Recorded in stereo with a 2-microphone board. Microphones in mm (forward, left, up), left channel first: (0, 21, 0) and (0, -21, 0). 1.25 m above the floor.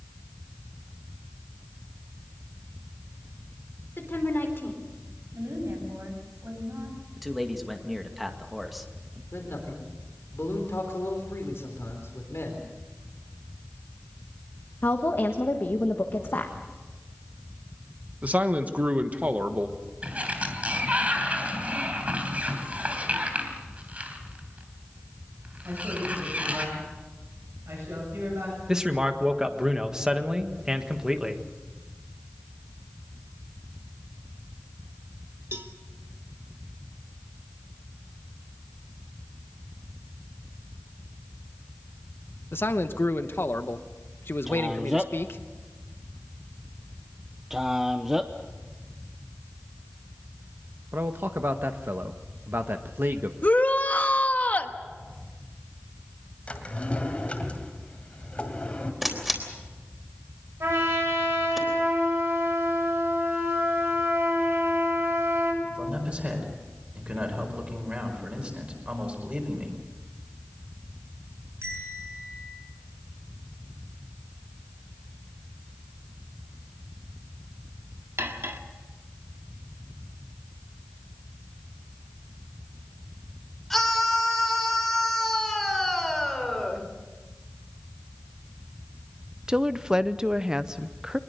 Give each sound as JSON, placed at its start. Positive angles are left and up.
{"t": 4.0, "sound": "a woman speaking", "side_deg": 60, "distance_m": 4.0}
{"t": 5.3, "sound": "a woman speaking", "side_deg": -85, "distance_m": 6.5}
{"t": 7.2, "sound": "a man speaking", "side_deg": 0, "distance_m": 2.0}
{"t": 9.3, "sound": "a man speaking", "side_deg": 85, "distance_m": 4.0}
{"t": 14.8, "sound": "a woman speaking", "side_deg": 65, "distance_m": 1.5}
{"t": 18.2, "sound": "a man speaking", "side_deg": -35, "distance_m": 1.3}
{"t": 20.0, "sound": "a sliding door", "side_deg": -30, "distance_m": 3.0}
{"t": 25.6, "sound": "a man speaking", "side_deg": -75, "distance_m": 7.5}
{"t": 28.7, "sound": "a man speaking", "side_deg": -15, "distance_m": 1.6}
{"t": 35.5, "sound": "a cowbell", "side_deg": -70, "distance_m": 1.3}
{"t": 42.5, "sound": "a man speaking", "side_deg": 60, "distance_m": 1.0}
{"t": 44.5, "sound": "a man speaking", "side_deg": -10, "distance_m": 0.8}
{"t": 50.9, "sound": "a man speaking", "side_deg": -60, "distance_m": 0.9}
{"t": 53.4, "sound": "a shout", "side_deg": 40, "distance_m": 1.4}
{"t": 56.5, "sound": "a drawer", "side_deg": 30, "distance_m": 2.5}
{"t": 59.0, "sound": "a camera shutter", "side_deg": -5, "distance_m": 4.0}
{"t": 60.6, "sound": "a trumpet", "side_deg": -75, "distance_m": 6.5}
{"t": 65.6, "sound": "a man speaking", "side_deg": -30, "distance_m": 5.0}
{"t": 71.6, "sound": "a bell", "side_deg": -80, "distance_m": 7.0}
{"t": 78.2, "sound": "cutlery clinking", "side_deg": -75, "distance_m": 1.9}
{"t": 83.7, "sound": "a scream", "side_deg": 5, "distance_m": 4.0}
{"t": 89.5, "sound": "a woman speaking", "side_deg": -15, "distance_m": 0.6}